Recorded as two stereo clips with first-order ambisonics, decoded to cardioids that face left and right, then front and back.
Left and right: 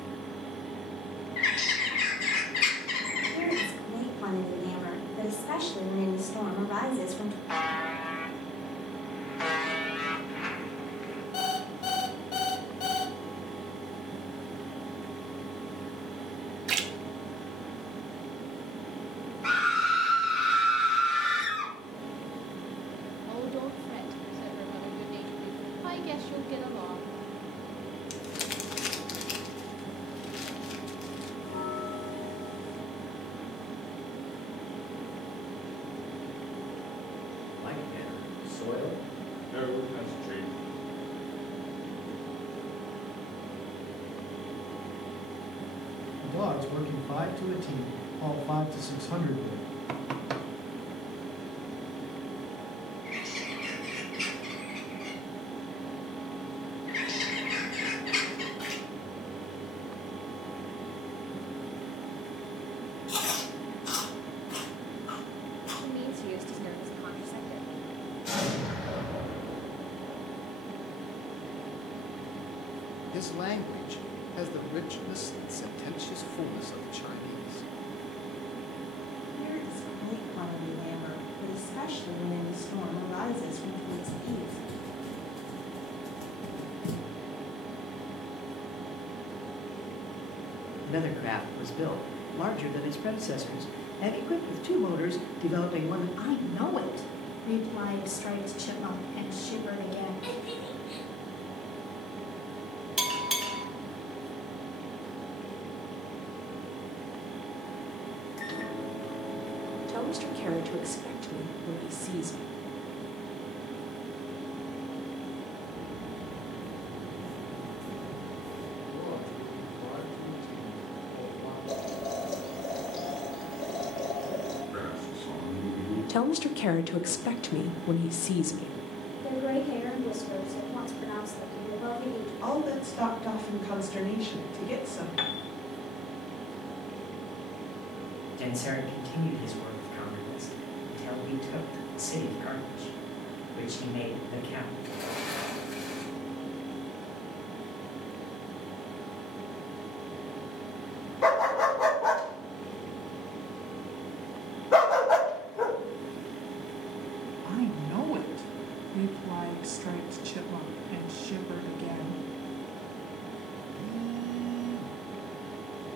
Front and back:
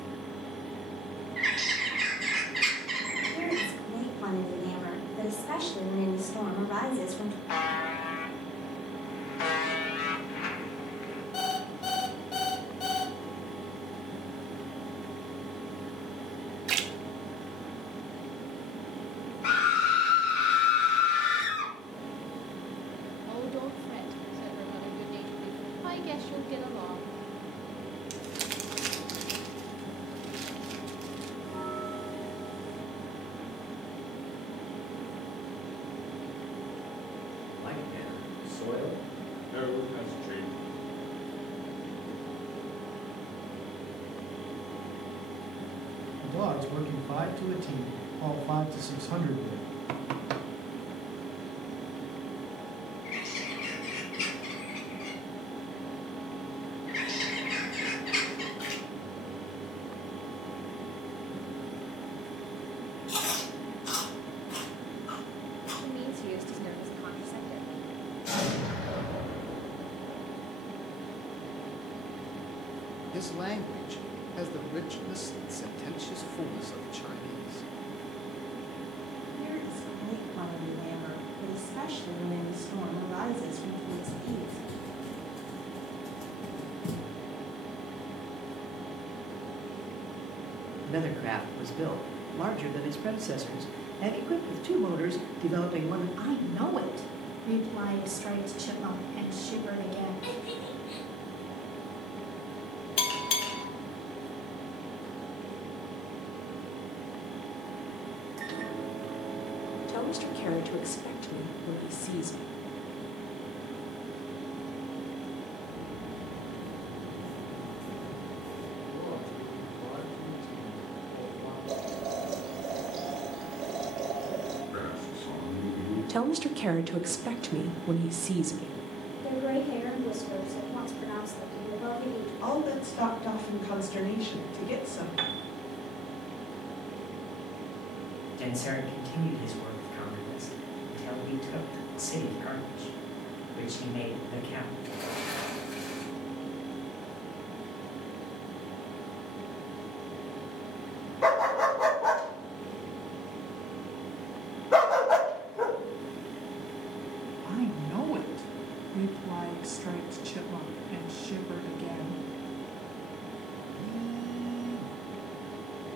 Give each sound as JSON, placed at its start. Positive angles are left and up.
{"t": 1.4, "sound": "a bird", "azimuth_deg": 95, "distance_m": 1.9}
{"t": 3.3, "sound": "a woman speaking", "azimuth_deg": 60, "distance_m": 2.5}
{"t": 7.5, "sound": "a buzzer", "azimuth_deg": 15, "distance_m": 1.0}
{"t": 11.3, "sound": "an alarm clock", "azimuth_deg": 55, "distance_m": 1.2}
{"t": 16.7, "sound": "a splash", "azimuth_deg": -135, "distance_m": 0.6}
{"t": 19.4, "sound": "a scream", "azimuth_deg": 15, "distance_m": 2.5}
{"t": 23.3, "sound": "a woman speaking", "azimuth_deg": -135, "distance_m": 0.7}
{"t": 28.1, "sound": "crumpling", "azimuth_deg": 140, "distance_m": 0.8}
{"t": 31.4, "sound": "a bell", "azimuth_deg": 100, "distance_m": 1.0}
{"t": 37.5, "sound": "a man speaking", "azimuth_deg": 50, "distance_m": 2.5}
{"t": 39.5, "sound": "a man speaking", "azimuth_deg": 25, "distance_m": 3.5}
{"t": 46.2, "sound": "a man speaking", "azimuth_deg": 155, "distance_m": 1.8}
{"t": 49.9, "sound": "knocking", "azimuth_deg": -155, "distance_m": 0.6}
{"t": 53.0, "sound": "a bird", "azimuth_deg": 0, "distance_m": 3.0}
{"t": 56.9, "sound": "a bird", "azimuth_deg": 45, "distance_m": 2.5}
{"t": 58.6, "sound": "a splash", "azimuth_deg": 10, "distance_m": 3.0}
{"t": 63.1, "sound": "chewing", "azimuth_deg": 45, "distance_m": 3.0}
{"t": 65.8, "sound": "a woman speaking", "azimuth_deg": -135, "distance_m": 0.6}
{"t": 68.2, "sound": "an explosion", "azimuth_deg": 35, "distance_m": 3.5}
{"t": 73.1, "sound": "a man speaking", "azimuth_deg": 85, "distance_m": 0.8}
{"t": 79.4, "sound": "a woman speaking", "azimuth_deg": 120, "distance_m": 1.4}
{"t": 83.9, "sound": "footsteps", "azimuth_deg": 10, "distance_m": 3.5}
{"t": 90.9, "sound": "a man speaking", "azimuth_deg": 120, "distance_m": 1.3}
{"t": 96.2, "sound": "a woman speaking", "azimuth_deg": 115, "distance_m": 2.0}
{"t": 100.2, "sound": "a giggle", "azimuth_deg": 15, "distance_m": 5.0}
{"t": 103.0, "sound": "a bell", "azimuth_deg": 0, "distance_m": 1.6}
{"t": 108.4, "sound": "a microwave", "azimuth_deg": 135, "distance_m": 0.9}
{"t": 109.9, "sound": "a woman speaking", "azimuth_deg": -10, "distance_m": 1.0}
{"t": 115.7, "sound": "footsteps", "azimuth_deg": 15, "distance_m": 4.0}
{"t": 118.8, "sound": "a man speaking", "azimuth_deg": 55, "distance_m": 2.5}
{"t": 121.7, "sound": "boiling", "azimuth_deg": 135, "distance_m": 1.6}
{"t": 124.7, "sound": "a man speaking", "azimuth_deg": 10, "distance_m": 4.0}
{"t": 126.1, "sound": "a woman speaking", "azimuth_deg": 110, "distance_m": 0.7}
{"t": 129.2, "sound": "a woman speaking", "azimuth_deg": 45, "distance_m": 3.0}
{"t": 132.4, "sound": "a woman speaking", "azimuth_deg": 15, "distance_m": 3.0}
{"t": 135.2, "sound": "a piano", "azimuth_deg": 135, "distance_m": 1.2}
{"t": 138.4, "sound": "a man speaking", "azimuth_deg": 55, "distance_m": 3.0}
{"t": 144.8, "sound": "a sliding door", "azimuth_deg": 40, "distance_m": 1.6}
{"t": 151.2, "sound": "a dog barking", "azimuth_deg": 60, "distance_m": 1.2}
{"t": 157.4, "sound": "a woman speaking", "azimuth_deg": -110, "distance_m": 1.0}
{"t": 163.8, "sound": "a phone buzzing", "azimuth_deg": -130, "distance_m": 0.7}